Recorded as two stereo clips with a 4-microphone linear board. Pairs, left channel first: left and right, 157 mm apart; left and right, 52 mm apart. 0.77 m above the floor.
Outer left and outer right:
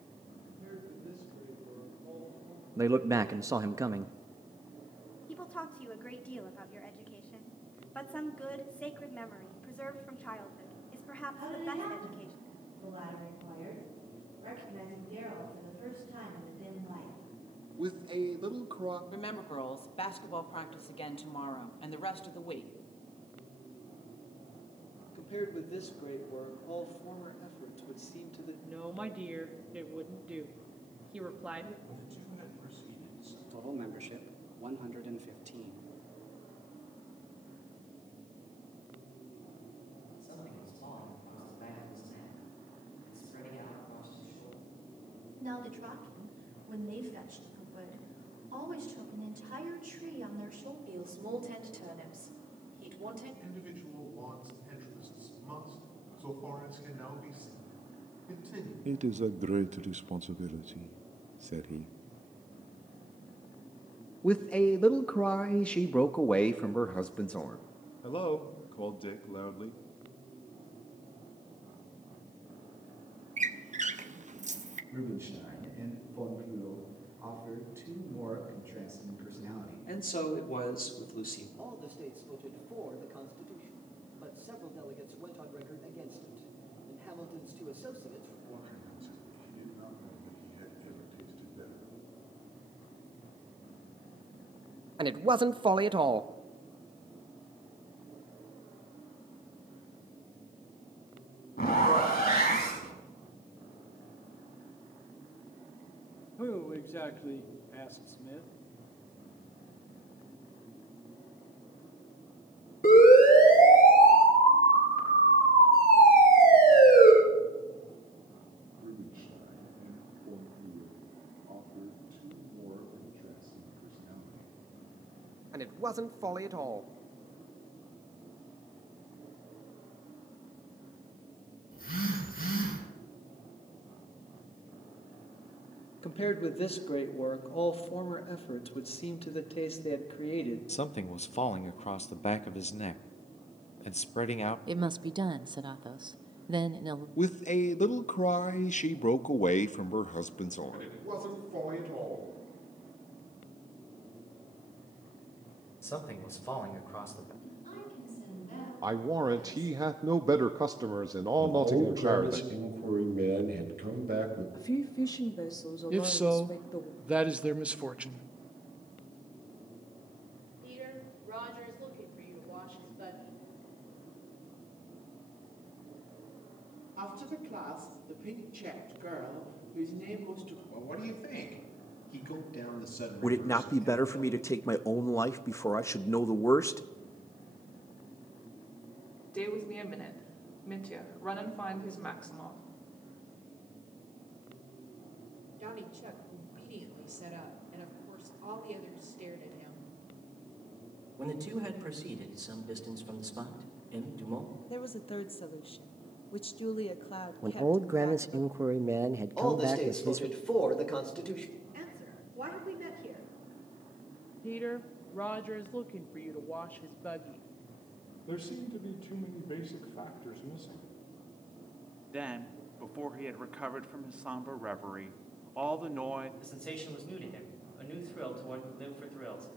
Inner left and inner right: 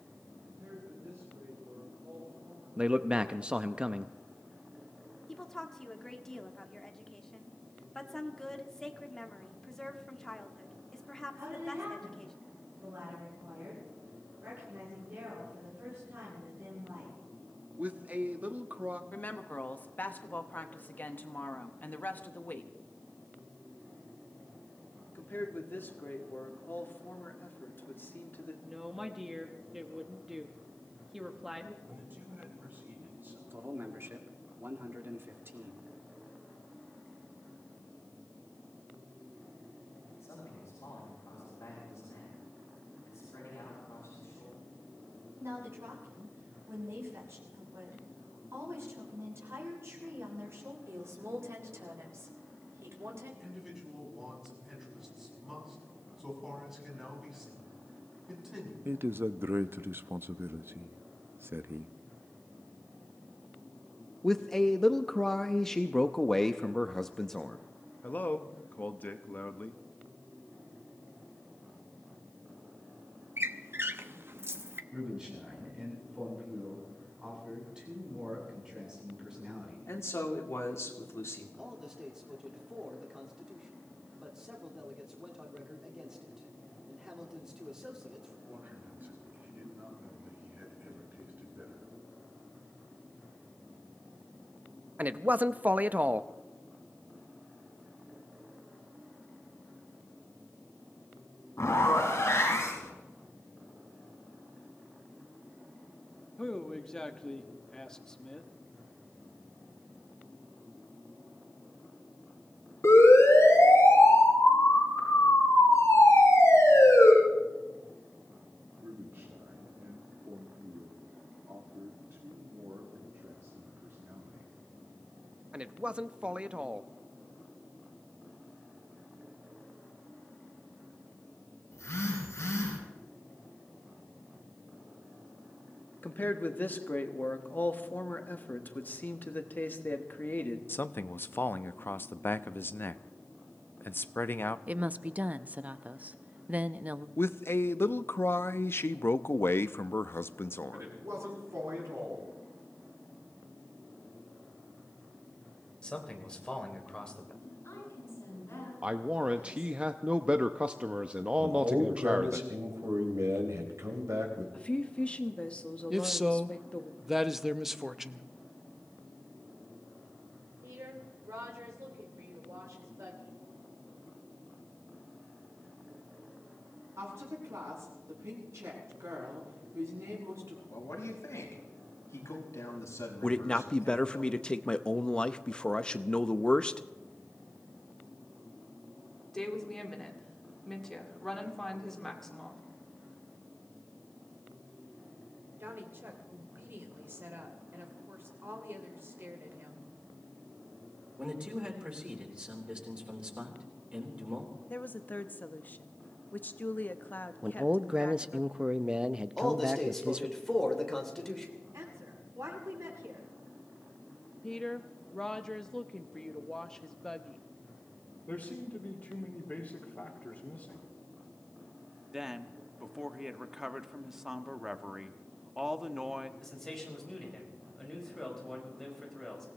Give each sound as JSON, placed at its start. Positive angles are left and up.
{"t": 0.4, "sound": "a man speaking", "side_deg": -55, "distance_m": 8.5}
{"t": 2.8, "sound": "a man speaking", "side_deg": -20, "distance_m": 0.6}
{"t": 5.3, "sound": "a woman speaking", "side_deg": 10, "distance_m": 1.4}
{"t": 11.3, "sound": "a woman speaking", "side_deg": -45, "distance_m": 7.5}
{"t": 17.8, "sound": "a man speaking", "side_deg": -30, "distance_m": 1.1}
{"t": 19.1, "sound": "a woman speaking", "side_deg": 40, "distance_m": 1.2}
{"t": 25.1, "sound": "a man speaking", "side_deg": 45, "distance_m": 2.0}
{"t": 28.6, "sound": "a woman speaking", "side_deg": -10, "distance_m": 1.1}
{"t": 31.9, "sound": "a man speaking", "side_deg": -40, "distance_m": 5.0}
{"t": 33.5, "sound": "a man speaking", "side_deg": -45, "distance_m": 1.9}
{"t": 40.2, "sound": "a man speaking", "side_deg": 75, "distance_m": 6.0}
{"t": 45.4, "sound": "a woman speaking", "side_deg": -65, "distance_m": 6.0}
{"t": 50.9, "sound": "a woman speaking", "side_deg": -70, "distance_m": 3.5}
{"t": 53.4, "sound": "a man speaking", "side_deg": -10, "distance_m": 6.5}
{"t": 58.9, "sound": "a man speaking", "side_deg": -50, "distance_m": 0.6}
{"t": 64.2, "sound": "a man speaking", "side_deg": 10, "distance_m": 0.6}
{"t": 68.0, "sound": "a man speaking", "side_deg": 35, "distance_m": 0.9}
{"t": 73.4, "sound": "a squeak", "side_deg": -50, "distance_m": 0.7}
{"t": 74.9, "sound": "a man speaking", "side_deg": -15, "distance_m": 8.5}
{"t": 79.9, "sound": "a man speaking", "side_deg": 65, "distance_m": 2.5}
{"t": 81.6, "sound": "a man speaking", "side_deg": -10, "distance_m": 1.8}
{"t": 88.5, "sound": "a man speaking", "side_deg": -40, "distance_m": 5.5}
{"t": 95.0, "sound": "a man speaking", "side_deg": -30, "distance_m": 0.5}
{"t": 101.6, "sound": "a zipper", "side_deg": 80, "distance_m": 5.0}
{"t": 106.4, "sound": "a man speaking", "side_deg": 15, "distance_m": 1.2}
{"t": 112.8, "sound": "a siren", "side_deg": 65, "distance_m": 6.0}
{"t": 118.8, "sound": "a man speaking", "side_deg": -60, "distance_m": 1.9}
{"t": 125.5, "sound": "a man speaking", "side_deg": -20, "distance_m": 0.6}
{"t": 131.7, "sound": "a phone buzzing", "side_deg": 65, "distance_m": 5.0}
{"t": 136.0, "sound": "a man speaking", "side_deg": 40, "distance_m": 1.3}
{"t": 140.7, "sound": "a man speaking", "side_deg": 45, "distance_m": 0.6}
{"t": 144.7, "sound": "a woman speaking", "side_deg": -30, "distance_m": 0.5}
{"t": 147.2, "sound": "a man speaking", "side_deg": 50, "distance_m": 0.5}
{"t": 150.7, "sound": "a man speaking", "side_deg": -70, "distance_m": 7.5}
{"t": 155.8, "sound": "a man speaking", "side_deg": 15, "distance_m": 2.5}
{"t": 157.4, "sound": "a woman speaking", "side_deg": 50, "distance_m": 10.0}
{"t": 158.8, "sound": "a man speaking", "side_deg": -25, "distance_m": 0.5}
{"t": 161.4, "sound": "a man speaking", "side_deg": -80, "distance_m": 3.0}
{"t": 164.5, "sound": "a woman speaking", "side_deg": 25, "distance_m": 1.2}
{"t": 165.9, "sound": "a man speaking", "side_deg": -10, "distance_m": 0.6}
{"t": 170.6, "sound": "a woman speaking", "side_deg": -75, "distance_m": 2.5}
{"t": 177.0, "sound": "a woman speaking", "side_deg": -70, "distance_m": 8.5}
{"t": 180.7, "sound": "a man speaking", "side_deg": 80, "distance_m": 4.5}
{"t": 183.2, "sound": "a man speaking", "side_deg": 20, "distance_m": 0.6}
{"t": 189.3, "sound": "a woman speaking", "side_deg": 10, "distance_m": 2.5}
{"t": 195.6, "sound": "a woman speaking", "side_deg": -50, "distance_m": 2.5}
{"t": 201.2, "sound": "a man speaking", "side_deg": -25, "distance_m": 3.0}
{"t": 204.7, "sound": "a woman speaking", "side_deg": 35, "distance_m": 0.7}
{"t": 207.4, "sound": "a man speaking", "side_deg": -20, "distance_m": 0.5}
{"t": 209.4, "sound": "a man speaking", "side_deg": 5, "distance_m": 3.0}
{"t": 211.7, "sound": "a woman speaking", "side_deg": -75, "distance_m": 6.0}
{"t": 214.4, "sound": "a woman speaking", "side_deg": 10, "distance_m": 0.5}
{"t": 218.3, "sound": "a man speaking", "side_deg": 40, "distance_m": 2.0}
{"t": 222.1, "sound": "a woman speaking", "side_deg": -5, "distance_m": 1.0}
{"t": 226.4, "sound": "a man speaking", "side_deg": 5, "distance_m": 5.0}